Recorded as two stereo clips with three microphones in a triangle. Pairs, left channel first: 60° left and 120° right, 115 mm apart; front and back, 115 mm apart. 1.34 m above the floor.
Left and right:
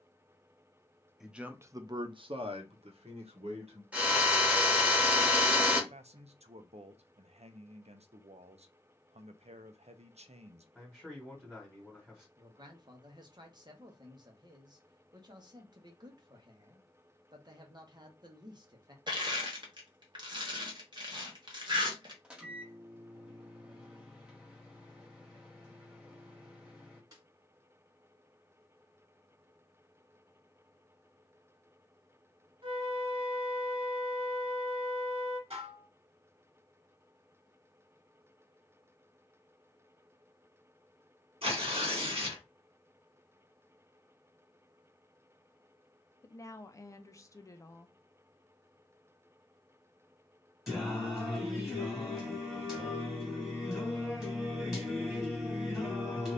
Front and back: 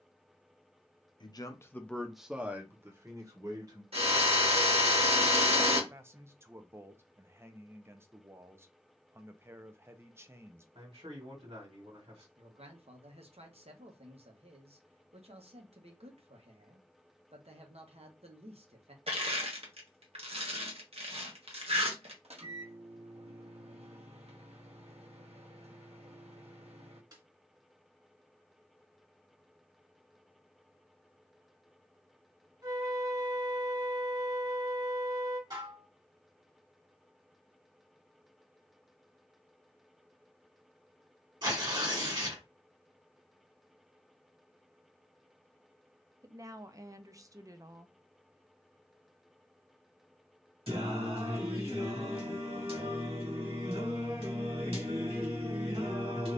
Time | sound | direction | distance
1.2 | a man speaking | 30° right | 0.6 m
3.9 | a drill | 165° left | 1.3 m
5.9 | a man speaking | 115° right | 0.5 m
10.8 | a man speaking | 155° left | 1.5 m
12.4 | a man speaking | 165° right | 0.9 m
19.1 | crushing | 160° right | 1.0 m
22.2 | a microwave | 160° left | 0.9 m
27.1 | a snare drum | 150° right | 1.7 m
32.6 | a flute | 135° right | 1.4 m
35.5 | dishes clattering | 130° right | 1.5 m
41.4 | tearing paper | 135° right | 1.6 m
46.2 | a woman speaking | 120° left | 0.5 m
50.7 | singing | 155° left | 1.6 m